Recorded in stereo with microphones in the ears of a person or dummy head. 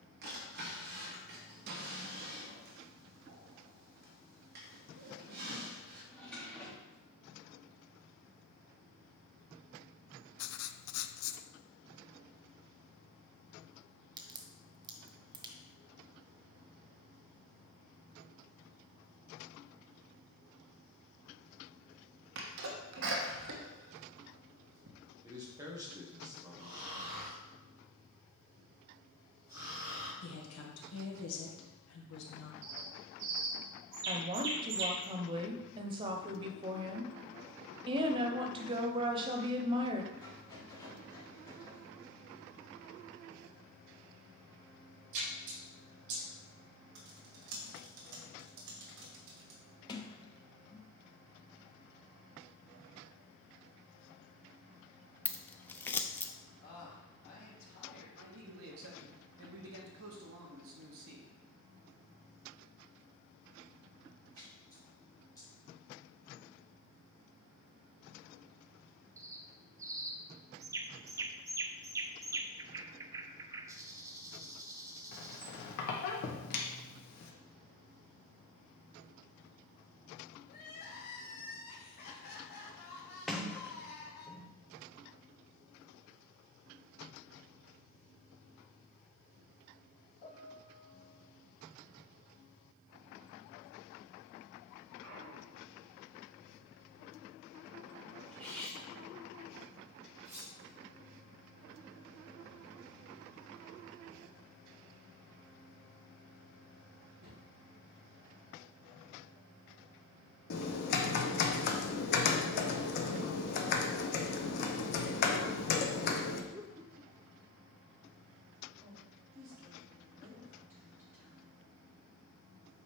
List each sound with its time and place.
0.2 s a drawer: 55° right (ahead or behind), 1.9 m
6.1 s a drawer: 5° left (ahead or behind), 2 m
10.4 s writing: 85° left, 0.5 m
14.2 s a crack: 25° right (ahead or behind), 1.0 m
22.4 s a sneeze: 65° right (ahead or behind), 1.2 m
25.2 s a man speaking: 20° right (ahead or behind), 1.4 m
26.6 s snoring: 15° right (ahead or behind), 3.5 m
30.2 s a woman speaking: 80° left, 1.9 m
32.6 s a bird: 85° right, 1.6 m
34.1 s a woman speaking: 25° right (ahead or behind), 1.0 m
40.1 s a rattle: 20° left (ahead or behind), 3.5 m
45.1 s a splash: 75° right (ahead or behind), 4 m
47.0 s typing on a keyboard: 65° right (ahead or behind), 1.5 m
49.9 s a sliding door: 25° left (ahead or behind), 0.8 m
55.2 s scissors: 10° left (ahead or behind), 0.5 m
56.6 s a man speaking: 60° left (ahead or behind), 3.5 m
58.2 s a man speaking: 65° right (ahead or behind), 1.5 m
64.3 s a splash: 15° left (ahead or behind), 2 m
69.2 s a bird: 15° right (ahead or behind), 0.6 m
75.1 s a squeak: 55° left (ahead or behind), 1.1 m
80.5 s crying: 55° left (ahead or behind), 1.4 m
83.3 s a sliding door: centre (ahead or behind), 0.7 m
90.2 s a piano: 55° left (ahead or behind), 3 m
95.0 s a clunk: 85° right, 2.5 m
98.3 s cutlery clinking: 5° left (ahead or behind), 3 m
100.2 s cutlery clinking: 10° right (ahead or behind), 2 m
107.2 s a cupboard door: 40° right (ahead or behind), 3.5 m
110.5 s typing on a keyboard: 55° left (ahead or behind), 1.0 m
116.5 s laughter: 15° right (ahead or behind), 1.0 m
118.8 s a woman speaking: 10° right (ahead or behind), 3 m